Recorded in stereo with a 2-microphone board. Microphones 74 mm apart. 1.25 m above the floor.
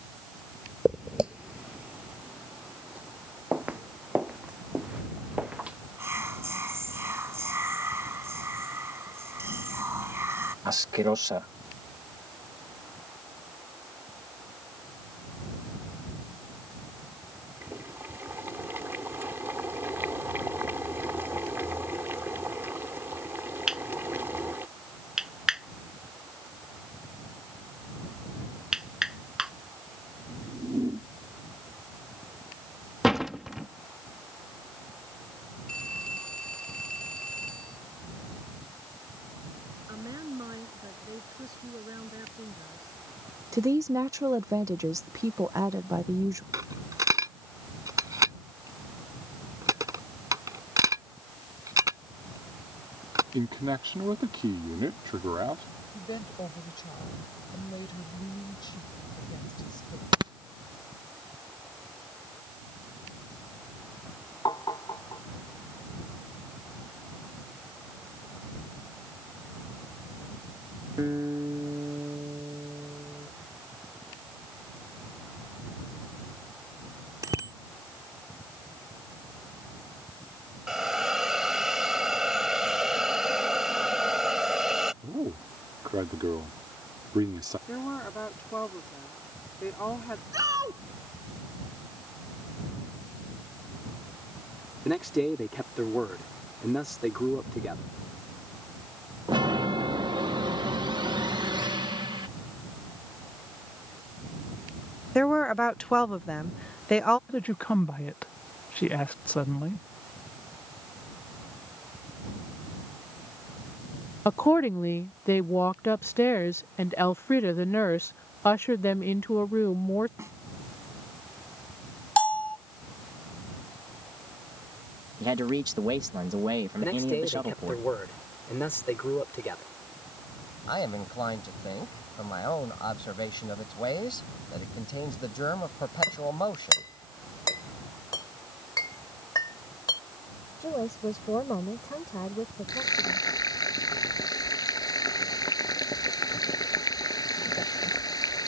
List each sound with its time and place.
0.8 s footsteps: 5° right (ahead or behind); by 5.8 s 15° right (ahead or behind)
6.0 s whispering: 35° right (ahead or behind)
10.7 s a man speaking: 55° right (ahead or behind)
17.6 s boiling: 30° right (ahead or behind)
23.7 s cutlery clinking: 5° right (ahead or behind)
30.3 s a whoosh: 45° right (ahead or behind)
33.0 s a door slam: 5° right (ahead or behind)
35.7 s a phone ringing: 10° left (ahead or behind)
39.9 s a woman speaking: 50° right (ahead or behind)
43.5 s a woman speaking: 45° right (ahead or behind)
46.5 s a dropped coin: 50° right (ahead or behind)
53.3 s a man speaking: 80° right
55.9 s a woman speaking: 75° left (ahead or behind)
60.1 s snoring: 75° right (ahead or behind)
64.5 s tapping: 65° left (ahead or behind)
71.0 s a guitar: 45° right (ahead or behind)
77.2 s a bicycle bell: 55° right (ahead or behind)
80.7 s a hiss: 5° right (ahead or behind)
85.0 s a man speaking: 65° right (ahead or behind)
87.7 s a woman speaking: 25° left (ahead or behind)
90.3 s a shout: 50° right (ahead or behind)
94.8 s a man speaking: centre (ahead or behind)
99.3 s a chime: 80° right
105.2 s a woman speaking: 10° left (ahead or behind)
107.3 s a woman speaking: 20° left (ahead or behind)
114.2 s a woman speaking: 35° left (ahead or behind)
120.2 s a snare drum: 35° right (ahead or behind)
122.2 s a bell: 20° left (ahead or behind)
125.2 s a man speaking: 60° right (ahead or behind)
126.8 s a man speaking: 30° left (ahead or behind)
130.7 s a man speaking: 80° left
136.0 s a clink: 60° left (ahead or behind)
140.6 s a woman speaking: 50° left (ahead or behind)
142.7 s frying: 60° left (ahead or behind)